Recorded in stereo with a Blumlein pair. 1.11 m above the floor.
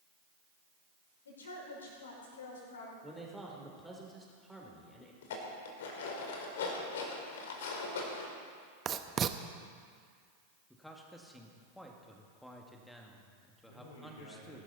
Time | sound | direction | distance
1.2 | a woman speaking | 65° left | 5 m
3.0 | a man speaking | 5° right | 3.5 m
5.2 | dishes clattering | 55° left | 2.5 m
8.8 | writing | 25° right | 0.7 m
10.7 | a man speaking | 5° left | 2 m
13.7 | a man speaking | 65° left | 4.5 m